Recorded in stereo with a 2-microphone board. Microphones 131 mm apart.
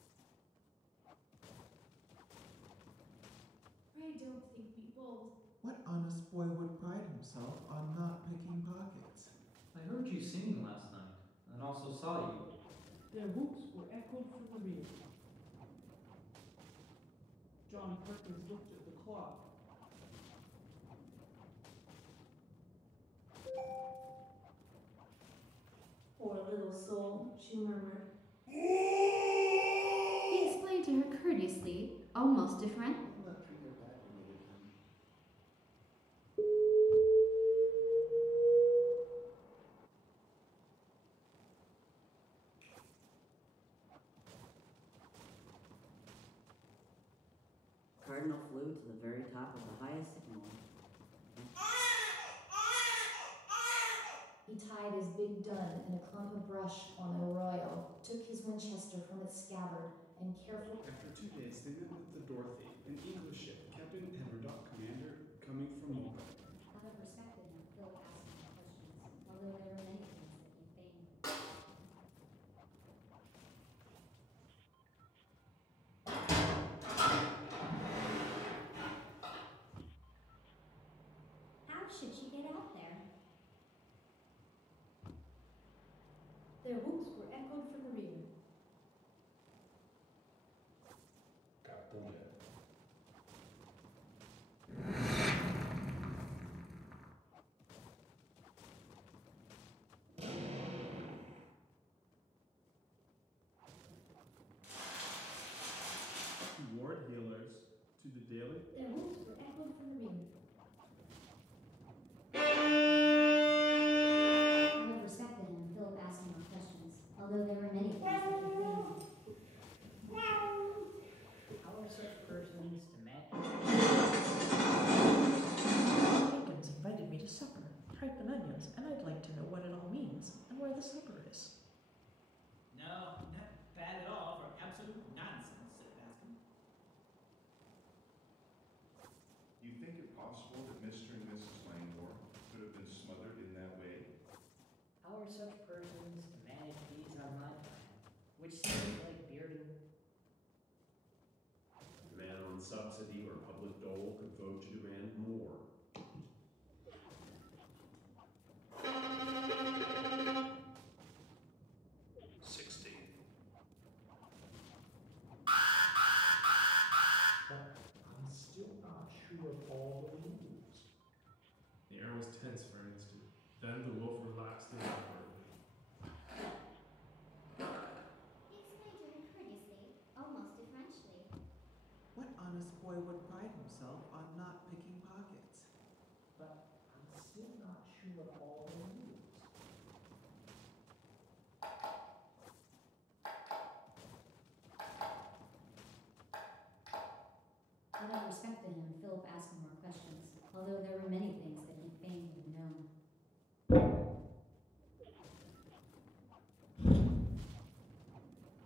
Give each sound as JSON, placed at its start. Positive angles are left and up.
{"t": 3.9, "sound": "a woman speaking", "side_deg": -40, "distance_m": 2.0}
{"t": 5.6, "sound": "a woman speaking", "side_deg": -30, "distance_m": 1.2}
{"t": 9.7, "sound": "a man speaking", "side_deg": -10, "distance_m": 1.9}
{"t": 13.1, "sound": "a woman speaking", "side_deg": -15, "distance_m": 3.0}
{"t": 17.7, "sound": "a woman speaking", "side_deg": -5, "distance_m": 3.5}
{"t": 23.4, "sound": "a ringtone", "side_deg": -65, "distance_m": 2.5}
{"t": 26.2, "sound": "a woman speaking", "side_deg": -35, "distance_m": 2.5}
{"t": 28.5, "sound": "a scream", "side_deg": 25, "distance_m": 1.8}
{"t": 30.3, "sound": "a woman speaking", "side_deg": -5, "distance_m": 1.2}
{"t": 33.0, "sound": "a man speaking", "side_deg": -35, "distance_m": 2.5}
{"t": 36.4, "sound": "an alarm", "side_deg": 20, "distance_m": 1.3}
{"t": 42.6, "sound": "a finger snap", "side_deg": 40, "distance_m": 3.0}
{"t": 48.0, "sound": "a man speaking", "side_deg": 20, "distance_m": 1.1}
{"t": 51.5, "sound": "a baby crying", "side_deg": 10, "distance_m": 3.0}
{"t": 54.5, "sound": "a woman speaking", "side_deg": -30, "distance_m": 2.5}
{"t": 60.9, "sound": "a man speaking", "side_deg": -20, "distance_m": 2.0}
{"t": 66.7, "sound": "a woman speaking", "side_deg": -15, "distance_m": 2.0}
{"t": 71.2, "sound": "a snare drum", "side_deg": 25, "distance_m": 1.5}
{"t": 76.1, "sound": "a sliding door", "side_deg": 25, "distance_m": 3.0}
{"t": 81.7, "sound": "a woman speaking", "side_deg": 40, "distance_m": 1.6}
{"t": 86.6, "sound": "a woman speaking", "side_deg": 25, "distance_m": 2.5}
{"t": 91.6, "sound": "a man speaking", "side_deg": -35, "distance_m": 1.8}
{"t": 94.7, "sound": "a whoosh", "side_deg": 0, "distance_m": 0.6}
{"t": 100.1, "sound": "an explosion", "side_deg": -60, "distance_m": 0.7}
{"t": 104.6, "sound": "crumpling", "side_deg": -15, "distance_m": 3.0}
{"t": 106.6, "sound": "a man speaking", "side_deg": -20, "distance_m": 1.5}
{"t": 108.8, "sound": "a woman speaking", "side_deg": -35, "distance_m": 2.5}
{"t": 112.3, "sound": "a violin", "side_deg": -5, "distance_m": 2.5}
{"t": 114.8, "sound": "a woman speaking", "side_deg": 10, "distance_m": 2.5}
{"t": 118.0, "sound": "a cat meowing", "side_deg": -60, "distance_m": 1.5}
{"t": 121.6, "sound": "a man speaking", "side_deg": 10, "distance_m": 2.0}
{"t": 123.3, "sound": "crushing", "side_deg": 5, "distance_m": 3.5}
{"t": 126.3, "sound": "a woman speaking", "side_deg": -10, "distance_m": 1.1}
{"t": 132.7, "sound": "a man speaking", "side_deg": 35, "distance_m": 2.0}
{"t": 139.6, "sound": "a man speaking", "side_deg": -15, "distance_m": 2.5}
{"t": 145.0, "sound": "a man speaking", "side_deg": -5, "distance_m": 2.5}
{"t": 148.6, "sound": "a door slam", "side_deg": -55, "distance_m": 3.0}
{"t": 152.1, "sound": "a man speaking", "side_deg": -20, "distance_m": 2.5}
{"t": 155.9, "sound": "footsteps", "side_deg": 55, "distance_m": 1.6}
{"t": 158.8, "sound": "a violin", "side_deg": -30, "distance_m": 0.5}
{"t": 162.4, "sound": "a man speaking", "side_deg": 5, "distance_m": 1.1}
{"t": 165.5, "sound": "an alarm", "side_deg": -40, "distance_m": 1.0}
{"t": 167.5, "sound": "a man speaking", "side_deg": -30, "distance_m": 1.9}
{"t": 171.9, "sound": "a man speaking", "side_deg": -40, "distance_m": 1.8}
{"t": 174.5, "sound": "a rattle", "side_deg": -5, "distance_m": 2.0}
{"t": 178.5, "sound": "a woman speaking", "side_deg": 15, "distance_m": 3.0}
{"t": 182.2, "sound": "a woman speaking", "side_deg": 0, "distance_m": 1.5}
{"t": 186.4, "sound": "a man speaking", "side_deg": 0, "distance_m": 2.5}
{"t": 191.6, "sound": "an alarm clock", "side_deg": 40, "distance_m": 3.0}
{"t": 198.0, "sound": "a woman speaking", "side_deg": 10, "distance_m": 2.0}
{"t": 203.7, "sound": "a thud", "side_deg": 50, "distance_m": 0.5}